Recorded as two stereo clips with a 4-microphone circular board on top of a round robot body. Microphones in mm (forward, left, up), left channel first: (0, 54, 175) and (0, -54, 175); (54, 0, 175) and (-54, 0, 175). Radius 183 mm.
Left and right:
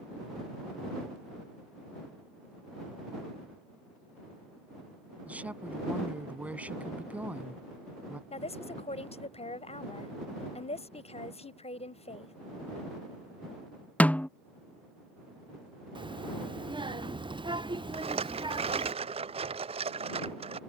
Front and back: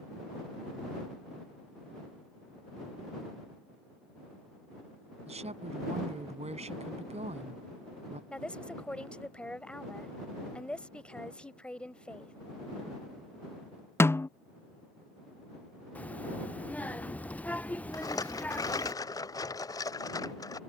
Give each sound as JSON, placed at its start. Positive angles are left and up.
{"t": 5.3, "sound": "a woman speaking", "azimuth_deg": -165}
{"t": 8.3, "sound": "a woman speaking", "azimuth_deg": 80}
{"t": 14.0, "sound": "a snare drum", "azimuth_deg": 30}
{"t": 15.9, "sound": "a child speaking", "azimuth_deg": -75}
{"t": 17.9, "sound": "a rattle", "azimuth_deg": -60}